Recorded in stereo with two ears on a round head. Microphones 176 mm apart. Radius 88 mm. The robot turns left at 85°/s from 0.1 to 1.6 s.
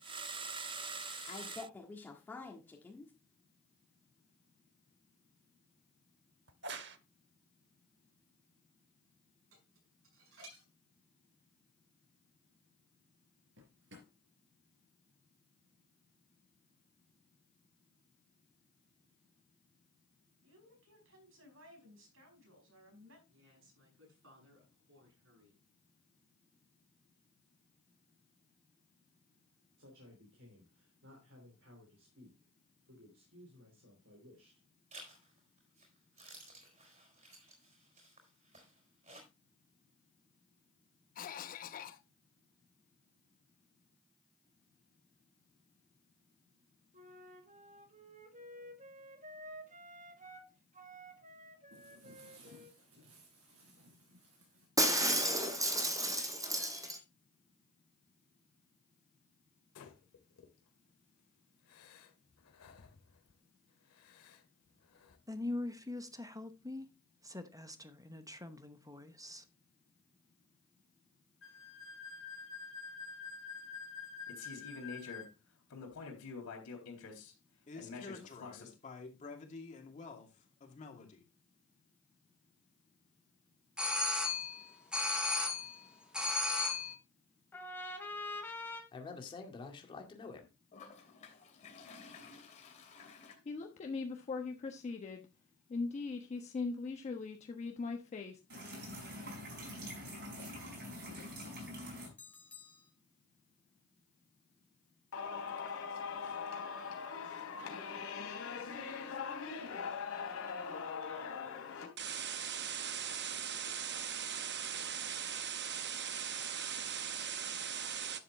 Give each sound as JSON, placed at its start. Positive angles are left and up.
{"t": 1.3, "sound": "a woman speaking", "side_deg": 35, "distance_m": 1.5}
{"t": 6.5, "sound": "a crack", "side_deg": -60, "distance_m": 0.8}
{"t": 9.5, "sound": "dishes clattering", "side_deg": -75, "distance_m": 6.5}
{"t": 13.6, "sound": "a drawer", "side_deg": -65, "distance_m": 4.0}
{"t": 20.4, "sound": "a woman speaking", "side_deg": -70, "distance_m": 5.0}
{"t": 23.3, "sound": "a woman speaking", "side_deg": -70, "distance_m": 7.5}
{"t": 29.8, "sound": "a man speaking", "side_deg": -65, "distance_m": 3.0}
{"t": 34.9, "sound": "a zipper", "side_deg": -35, "distance_m": 4.0}
{"t": 41.1, "sound": "a cough", "side_deg": 45, "distance_m": 1.1}
{"t": 46.9, "sound": "a flute", "side_deg": -40, "distance_m": 1.4}
{"t": 51.7, "sound": "footsteps", "side_deg": -75, "distance_m": 4.0}
{"t": 54.8, "sound": "breaking glass", "side_deg": -15, "distance_m": 1.5}
{"t": 59.8, "sound": "breathing", "side_deg": 85, "distance_m": 1.8}
{"t": 65.3, "sound": "a woman speaking", "side_deg": -15, "distance_m": 0.9}
{"t": 71.4, "sound": "a flute", "side_deg": 75, "distance_m": 3.5}
{"t": 74.3, "sound": "a man speaking", "side_deg": 80, "distance_m": 4.0}
{"t": 77.7, "sound": "a man speaking", "side_deg": 35, "distance_m": 2.5}
{"t": 83.8, "sound": "a doorbell", "side_deg": -5, "distance_m": 1.5}
{"t": 87.5, "sound": "a trumpet", "side_deg": 10, "distance_m": 2.0}
{"t": 88.9, "sound": "a man speaking", "side_deg": 25, "distance_m": 2.0}
{"t": 90.7, "sound": "a toilet flushing", "side_deg": 35, "distance_m": 3.0}
{"t": 93.5, "sound": "a woman speaking", "side_deg": 35, "distance_m": 1.1}
{"t": 98.5, "sound": "dripping", "side_deg": -60, "distance_m": 5.0}
{"t": 102.2, "sound": "a bell", "side_deg": 10, "distance_m": 3.0}
{"t": 105.1, "sound": "singing", "side_deg": 80, "distance_m": 3.5}
{"t": 112.0, "sound": "a hiss", "side_deg": -55, "distance_m": 0.8}